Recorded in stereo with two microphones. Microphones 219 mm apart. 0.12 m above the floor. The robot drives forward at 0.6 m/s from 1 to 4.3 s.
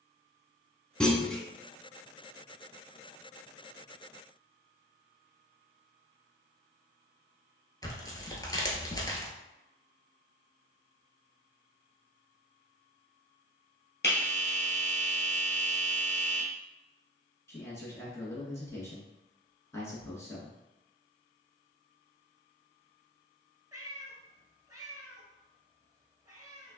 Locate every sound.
1.0 s a clunk: 5° left (ahead or behind), 0.6 m
7.8 s tearing paper: 15° left (ahead or behind), 0.9 m
14.0 s a bell: 55° left (ahead or behind), 1.1 m
17.5 s a man speaking: 10° left (ahead or behind), 1.5 m
23.7 s a cat meowing: 15° right (ahead or behind), 1.0 m